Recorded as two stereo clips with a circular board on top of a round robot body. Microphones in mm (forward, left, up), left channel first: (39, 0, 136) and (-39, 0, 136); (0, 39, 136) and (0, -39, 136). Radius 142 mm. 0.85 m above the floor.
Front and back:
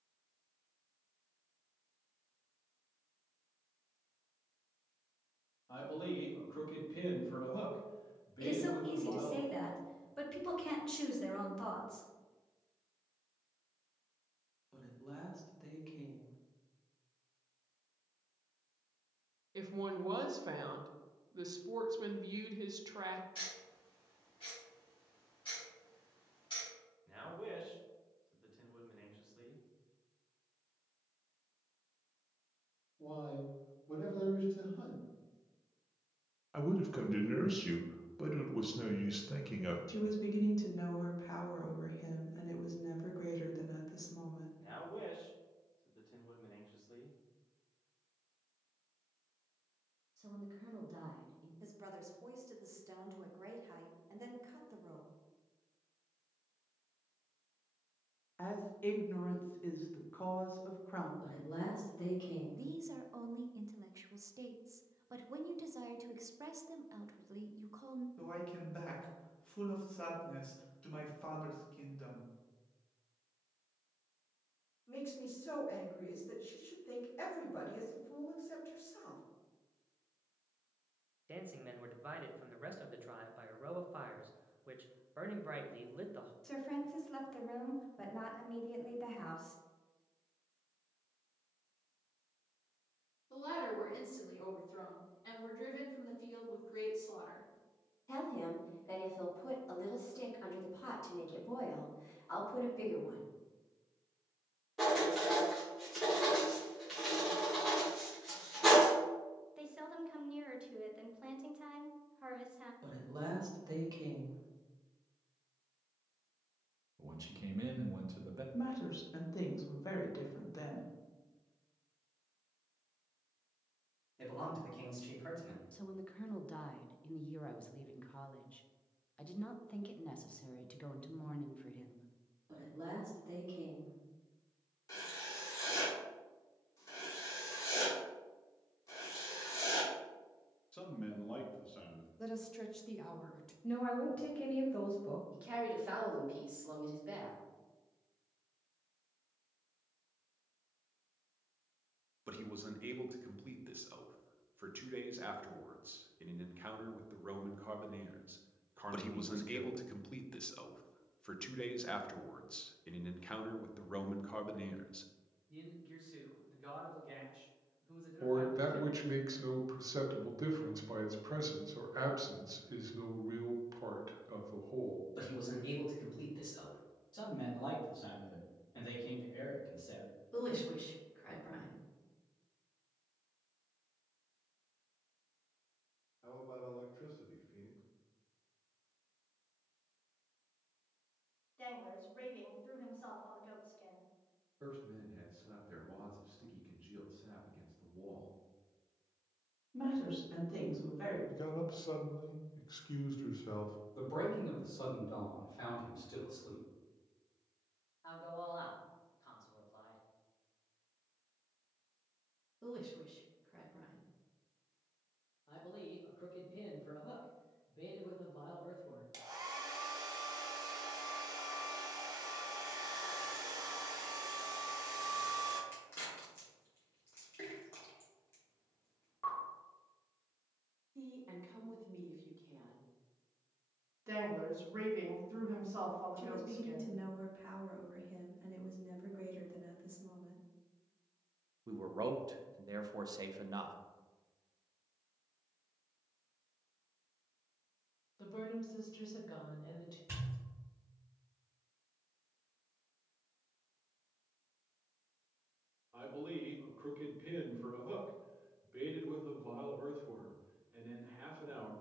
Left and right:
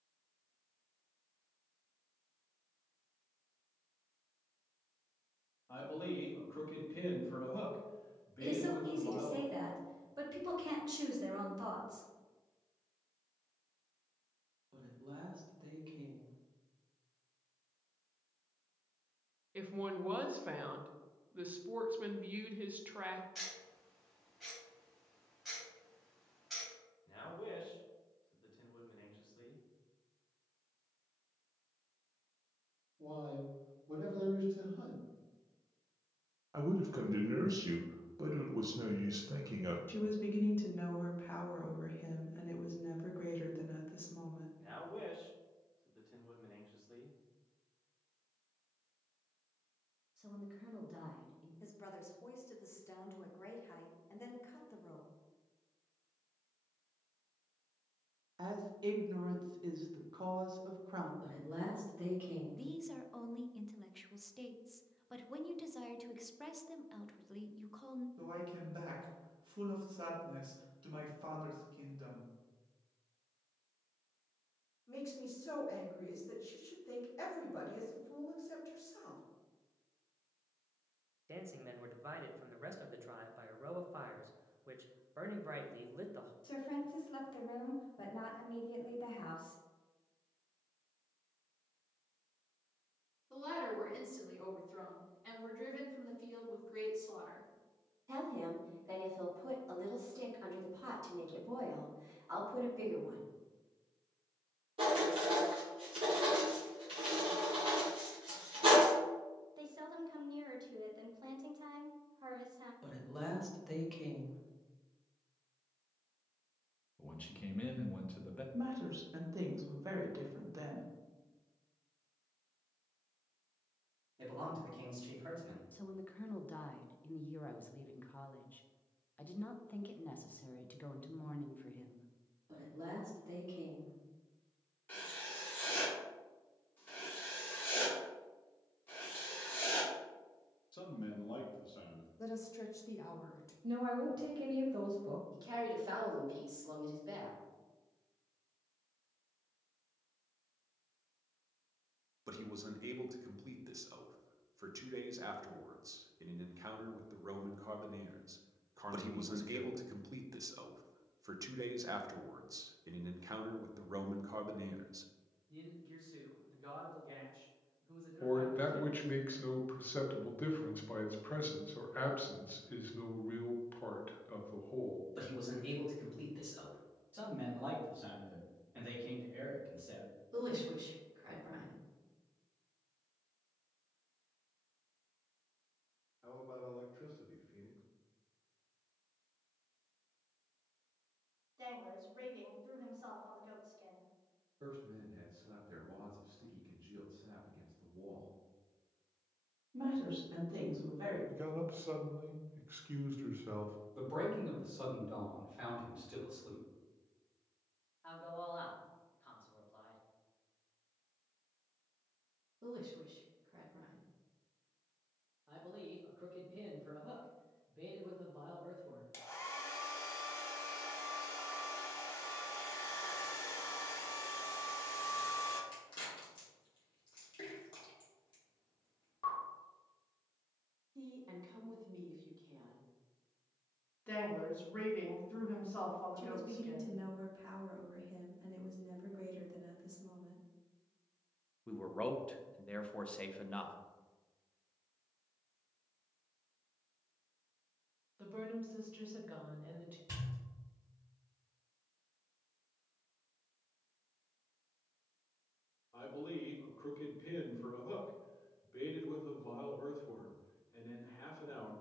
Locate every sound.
5.7 s a man speaking: 35° left, 1.5 m
8.4 s a woman speaking: 80° right, 1.2 m
14.7 s a woman speaking: 90° right, 0.9 m
19.6 s a woman speaking: 155° right, 0.6 m
23.4 s ticking: straight ahead, 0.9 m
27.1 s a man speaking: 100° left, 1.1 m
33.0 s a man speaking: 75° right, 1.9 m
36.5 s a man speaking: 95° right, 0.5 m
39.9 s a woman speaking: 30° left, 0.8 m
44.6 s a man speaking: 5° right, 1.8 m
50.2 s a woman speaking: 165° right, 0.8 m
51.6 s a woman speaking: 140° left, 0.9 m
58.4 s a woman speaking: 65° right, 0.6 m
61.2 s a woman speaking: 25° right, 0.9 m
62.5 s a woman speaking: straight behind, 0.5 m
68.2 s a man speaking: 75° right, 1.3 m
74.9 s a woman speaking: 50° left, 1.2 m
81.3 s a man speaking: 125° right, 0.6 m
86.4 s a woman speaking: 85° left, 0.9 m
93.3 s a woman speaking: 5° left, 1.8 m
98.1 s a woman speaking: 45° right, 1.6 m
104.8 s writing: 90° right, 0.8 m
109.6 s a woman speaking: 105° right, 0.7 m
112.8 s a woman speaking: straight behind, 1.0 m
117.0 s a man speaking: 155° left, 0.6 m
118.5 s a woman speaking: 45° right, 0.7 m
124.2 s a man speaking: 85° right, 2.0 m
125.7 s a woman speaking: 55° left, 0.6 m
132.5 s a woman speaking: 130° right, 1.8 m
134.9 s writing: 25° left, 1.4 m
140.7 s a man speaking: 75° left, 0.7 m
142.2 s a woman speaking: 80° left, 0.8 m
143.6 s a woman speaking: 70° right, 0.6 m
145.3 s a woman speaking: 115° right, 1.5 m
152.3 s a man speaking: 120° right, 0.6 m
158.9 s a man speaking: 75° right, 0.5 m
165.5 s a man speaking: 105° right, 2.0 m
168.2 s a man speaking: 155° left, 0.7 m
175.2 s a man speaking: straight ahead, 1.7 m
177.1 s a man speaking: 25° right, 1.5 m
180.3 s a woman speaking: 70° right, 2.0 m
186.2 s a man speaking: 10° right, 1.8 m
191.6 s a woman speaking: 65° right, 1.6 m
194.6 s a man speaking: 110° right, 1.9 m
199.7 s a woman speaking: 95° right, 1.9 m
201.3 s a man speaking: 30° right, 0.6 m
203.9 s a man speaking: 15° right, 1.9 m
208.0 s a man speaking: 25° left, 1.3 m
212.6 s a woman speaking: 85° right, 0.8 m
215.5 s a man speaking: 25° right, 0.8 m
219.1 s a hair dryer: 145° left, 0.7 m
225.7 s a crack: 60° left, 0.9 m
230.9 s a woman speaking: 125° right, 0.9 m
234.1 s a woman speaking: 145° left, 0.9 m
236.2 s a woman speaking: 120° right, 1.3 m
241.7 s a man speaking: 165° left, 0.5 m
248.2 s a woman speaking: 25° right, 1.0 m
250.1 s a pop: 120° right, 1.8 m
255.9 s a man speaking: 120° left, 1.3 m